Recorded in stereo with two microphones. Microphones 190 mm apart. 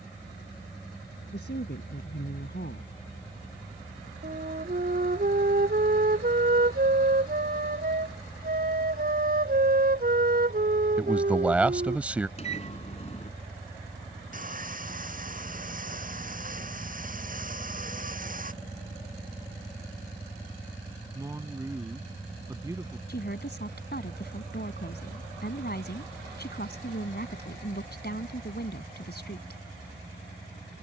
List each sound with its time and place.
1.3 s a woman speaking: 60° left (ahead or behind)
4.2 s a flute: 45° right (ahead or behind)
11.0 s a man speaking: 5° right (ahead or behind)
12.4 s a microwave: 35° left (ahead or behind)
14.3 s sawing: 45° right (ahead or behind)
21.1 s a man speaking: 15° right (ahead or behind)
23.1 s a woman speaking: 55° left (ahead or behind)